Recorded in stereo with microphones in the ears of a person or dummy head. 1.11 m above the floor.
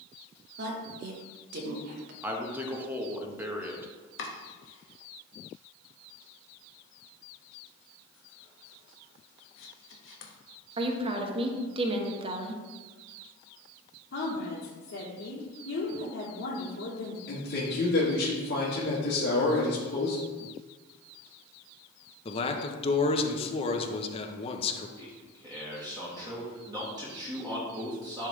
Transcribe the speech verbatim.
But it didn't happen. I will dig a hole and bury it. Are you proud of me? Demanded Downy. Comrades, said he, you have had one evil adventure. And think you that we should find him at this hour at his post? The lack of doors and floors was at once correct. Care, Sancho, not to chew on both sides.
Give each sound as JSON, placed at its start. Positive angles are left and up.
{"t": 0.6, "sound": "a woman speaking", "side_deg": -60, "distance_m": 0.9}
{"t": 2.2, "sound": "a man speaking", "side_deg": -10, "distance_m": 1.1}
{"t": 4.2, "sound": "chopping", "side_deg": 55, "distance_m": 1.2}
{"t": 10.8, "sound": "a woman speaking", "side_deg": -25, "distance_m": 1.2}
{"t": 14.1, "sound": "a woman speaking", "side_deg": 60, "distance_m": 1.2}
{"t": 17.3, "sound": "a man speaking", "side_deg": 60, "distance_m": 2.0}
{"t": 22.2, "sound": "a man speaking", "side_deg": 30, "distance_m": 0.9}
{"t": 25.0, "sound": "a man speaking", "side_deg": -25, "distance_m": 1.1}